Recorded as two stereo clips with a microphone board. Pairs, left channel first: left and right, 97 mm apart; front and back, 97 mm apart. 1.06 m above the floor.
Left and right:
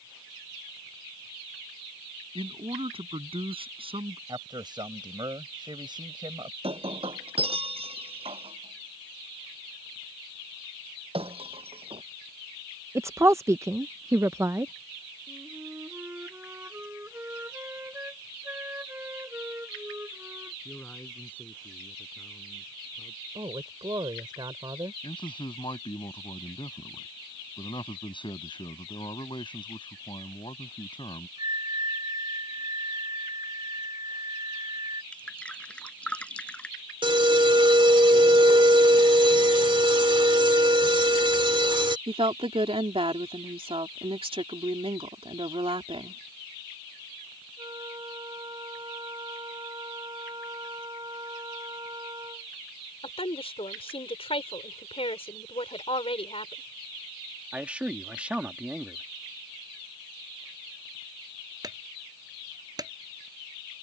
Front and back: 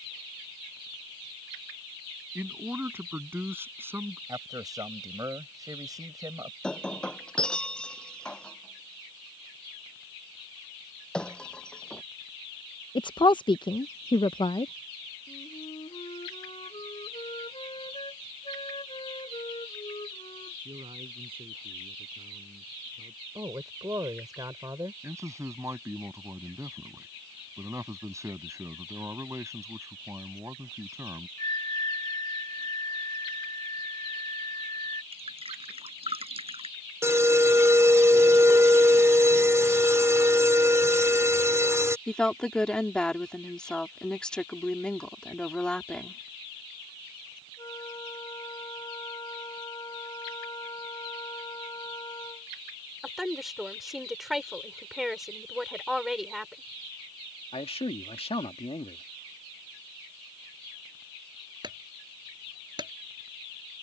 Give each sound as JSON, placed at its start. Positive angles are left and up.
{"t": 2.4, "sound": "a man speaking", "azimuth_deg": -110}
{"t": 4.3, "sound": "a man speaking", "azimuth_deg": -130}
{"t": 6.6, "sound": "breaking glass", "azimuth_deg": -80}
{"t": 12.9, "sound": "a woman speaking", "azimuth_deg": -30}
{"t": 15.3, "sound": "a flute", "azimuth_deg": -25}
{"t": 20.6, "sound": "a man speaking", "azimuth_deg": 160}
{"t": 23.4, "sound": "a man speaking", "azimuth_deg": -130}
{"t": 25.0, "sound": "a man speaking", "azimuth_deg": 120}
{"t": 31.4, "sound": "a flute", "azimuth_deg": -45}
{"t": 35.1, "sound": "dripping", "azimuth_deg": 170}
{"t": 37.0, "sound": "an alarm", "azimuth_deg": -120}
{"t": 42.1, "sound": "a woman speaking", "azimuth_deg": -80}
{"t": 47.6, "sound": "a flute", "azimuth_deg": -45}
{"t": 53.0, "sound": "a woman speaking", "azimuth_deg": 90}
{"t": 57.5, "sound": "a man speaking", "azimuth_deg": -15}
{"t": 61.6, "sound": "a clunk", "azimuth_deg": -140}